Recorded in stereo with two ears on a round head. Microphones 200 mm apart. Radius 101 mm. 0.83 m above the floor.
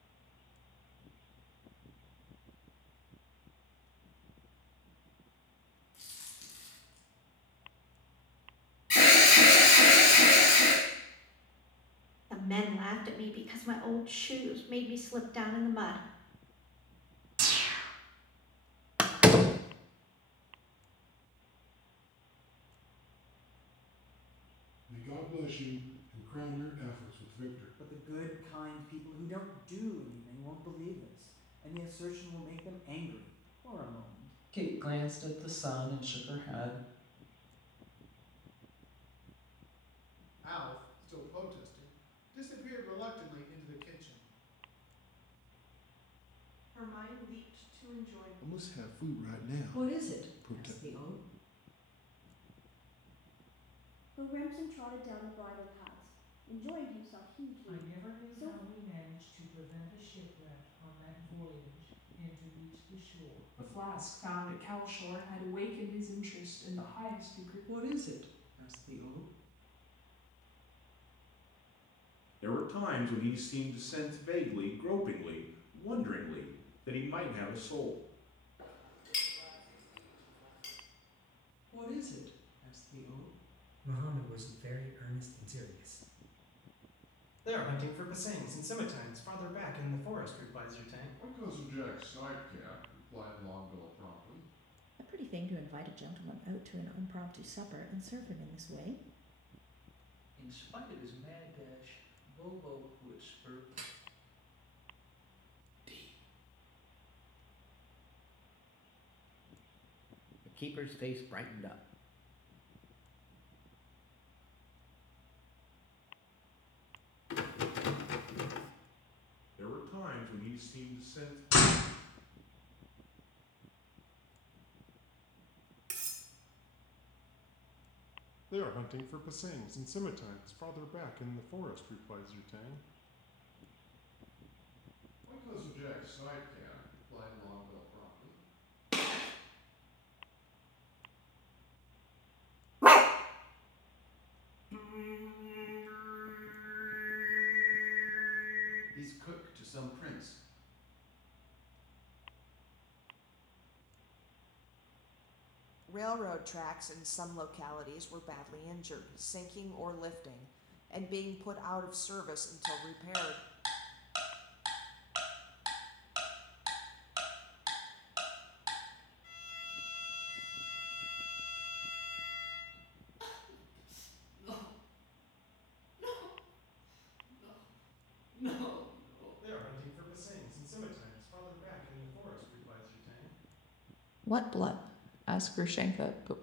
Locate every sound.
5.9 s a crack: 30° left (ahead or behind), 4.5 m
8.9 s an alarm: 40° left (ahead or behind), 5.5 m
12.3 s a woman speaking: 5° left (ahead or behind), 2.5 m
17.4 s a whoosh: 70° right (ahead or behind), 1.5 m
19.0 s a door slam: 5° right (ahead or behind), 0.5 m
24.9 s a man speaking: 5° left (ahead or behind), 5 m
27.8 s a man speaking: 15° left (ahead or behind), 1.4 m
34.5 s a woman speaking: 5° left (ahead or behind), 3.5 m
40.4 s a man speaking: 50° left (ahead or behind), 4 m
46.7 s a woman speaking: 45° left (ahead or behind), 4.5 m
48.4 s a man speaking: 35° left (ahead or behind), 1.1 m
49.7 s a woman speaking: 5° left (ahead or behind), 5 m
54.2 s a woman speaking: 30° left (ahead or behind), 1.4 m
57.7 s a woman speaking: 35° left (ahead or behind), 4.5 m
63.6 s a woman speaking: 10° left (ahead or behind), 5.5 m
67.7 s a woman speaking: 65° right (ahead or behind), 1.3 m
72.4 s a man speaking: 60° left (ahead or behind), 1.9 m
78.6 s a clink: 40° left (ahead or behind), 5 m
81.7 s a woman speaking: 45° left (ahead or behind), 5 m
83.8 s a man speaking: 40° right (ahead or behind), 2.5 m
87.5 s a man speaking: 30° left (ahead or behind), 4 m
91.2 s a man speaking: centre (ahead or behind), 5 m
95.0 s a woman speaking: 30° right (ahead or behind), 0.7 m
100.4 s a man speaking: 5° left (ahead or behind), 4 m
103.7 s dripping: 35° right (ahead or behind), 1.4 m
105.9 s whispering: 25° right (ahead or behind), 1.1 m
110.5 s a man speaking: 10° left (ahead or behind), 0.9 m
117.3 s a rattle: 55° left (ahead or behind), 0.7 m
119.6 s a man speaking: 55° left (ahead or behind), 3 m
121.5 s a door slam: 60° left (ahead or behind), 2 m
125.9 s cutlery clinking: 35° right (ahead or behind), 1.2 m
128.5 s a man speaking: 25° left (ahead or behind), 0.7 m
135.3 s a man speaking: 50° left (ahead or behind), 4 m
138.9 s a gunshot: centre (ahead or behind), 1.6 m
142.8 s a dog barking: 5° right (ahead or behind), 0.7 m
144.7 s singing: 40° left (ahead or behind), 1.5 m
148.9 s a man speaking: 35° left (ahead or behind), 6 m
155.9 s a woman speaking: 20° left (ahead or behind), 0.7 m
162.6 s ticking: 20° right (ahead or behind), 2 m
169.2 s a violin: 50° left (ahead or behind), 3 m
173.2 s crying: 30° left (ahead or behind), 3.5 m
179.4 s a man speaking: 30° left (ahead or behind), 4.5 m
184.3 s a woman speaking: 25° left (ahead or behind), 0.6 m